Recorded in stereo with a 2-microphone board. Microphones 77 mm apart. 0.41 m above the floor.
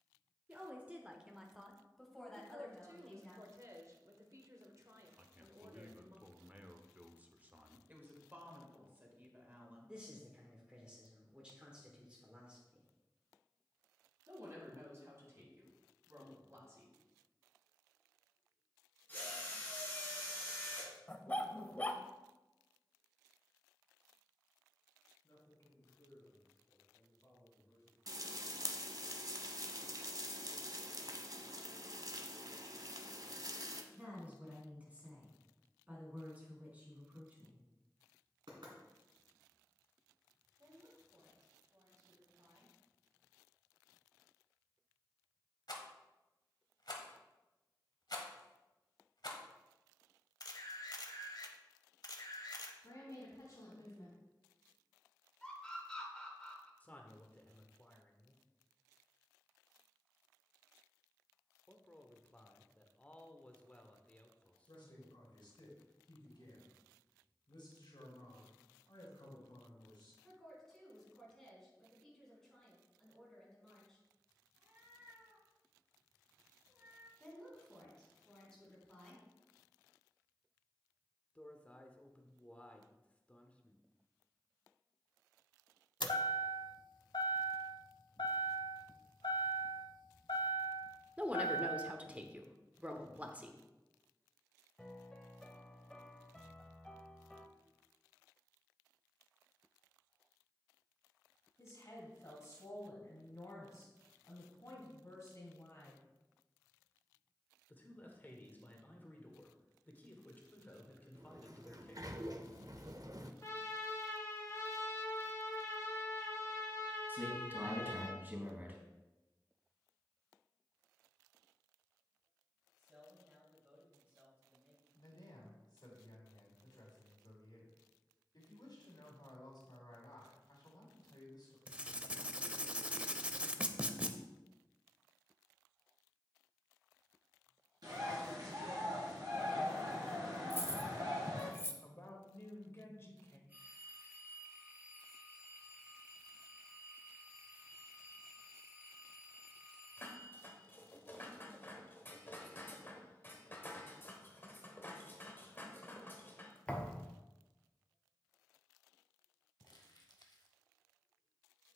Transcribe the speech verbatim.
You always did like him, I thought, before that other fellow came down. Cortege with the features of triumph. I can't believe that Tolomeo killed Sir Simon. It was abominable, said Eva Allen. This is the kind of criticism which constitutes philosophy. No one ever knows how to take you, grumbled Lassie. Nothing clearly can follow the virtue. That is what I mean to say, by the words for which you reproach me. Then look for it, Florence would reply. Bran made a petulant movement. Sonia looked at him inquiringly. Corporal replied that all was well at the outpost. Resting on his stick, he began. Missus Charmant, I have come upon this. Her court, too, was a cortege, with the features of triumph, an order and march. Then look for it, Florence would reply. Dora's eyes opened wide with astonishment. No one ever knows how to take you, grumbled Lassie. His head felt swollen and enormous, on the point of bursting wide. The two left Hades by an ivory door, the key of which Pluto had confided to their care. Sleep till I return, she murmured. Selden now devoted himself to the making. Madame, said the young man, addressing the Zodiac, if you wish to know how I lost my right eye, I shall have to tell you the story. About noon, Genji came.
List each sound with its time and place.
0.5 s a woman speaking: 20° right (ahead or behind), 1.0 m; by 3.3 s 10° left (ahead or behind), 3 m
2.3 s a woman speaking: 40° right (ahead or behind), 1.1 m
5.2 s a man speaking: 20° right (ahead or behind), 0.8 m
7.9 s a woman speaking: 25° right (ahead or behind), 1.9 m
9.9 s a man speaking: 15° right (ahead or behind), 1.3 m
14.3 s a woman speaking: 35° right (ahead or behind), 3 m
19.1 s a drill: 25° left (ahead or behind), 3 m
21.1 s a dog barking: 25° left (ahead or behind), 0.6 m
25.2 s a man speaking: 45° left (ahead or behind), 3.5 m
28.1 s frying: 55° right (ahead or behind), 0.8 m
33.9 s a woman speaking: 20° right (ahead or behind), 4 m
38.5 s knocking: 75° right (ahead or behind), 2.5 m
40.6 s a woman speaking: 50° right (ahead or behind), 3.5 m
45.7 s a rattle: 65° left (ahead or behind), 1.2 m
50.4 s a camera shutter: 55° left (ahead or behind), 0.8 m
52.8 s a woman speaking: 50° left (ahead or behind), 3 m
55.4 s a scream: 10° left (ahead or behind), 1.2 m
56.8 s a man speaking: 20° left (ahead or behind), 1.0 m
61.7 s a man speaking: 15° left (ahead or behind), 0.9 m
64.7 s a man speaking: 75° left (ahead or behind), 4 m
70.2 s a woman speaking: 5° left (ahead or behind), 3.5 m
74.5 s a cat meowing: 35° right (ahead or behind), 3 m
77.2 s a woman speaking: 10° left (ahead or behind), 4 m
81.3 s a man speaking: 15° left (ahead or behind), 0.8 m
86.0 s a chime: 85° left, 0.7 m
91.2 s a woman speaking: 20° right (ahead or behind), 0.8 m
94.8 s a piano: 10° left (ahead or behind), 0.8 m
101.6 s a woman speaking: 45° left (ahead or behind), 2.5 m
107.7 s a man speaking: 25° left (ahead or behind), 1.4 m
111.2 s a sliding door: 50° right (ahead or behind), 0.5 m
113.4 s a trumpet: 40° left (ahead or behind), 1.4 m
117.1 s a man speaking: 25° right (ahead or behind), 3 m
122.8 s a man speaking: 25° right (ahead or behind), 1.9 m
124.9 s a man speaking: 70° left (ahead or behind), 3.5 m
131.7 s writing: 15° right (ahead or behind), 0.5 m
137.8 s a bird: 60° right (ahead or behind), 3 m
140.5 s keys jangling: 35° left (ahead or behind), 0.9 m
141.8 s a woman speaking: 35° left (ahead or behind), 1.4 m
143.5 s a phone ringing: 20° right (ahead or behind), 1.9 m
150.0 s dishes clattering: 30° left (ahead or behind), 1.2 m
156.7 s a thud: 15° left (ahead or behind), 0.8 m
159.6 s crumpling: 70° left (ahead or behind), 1.1 m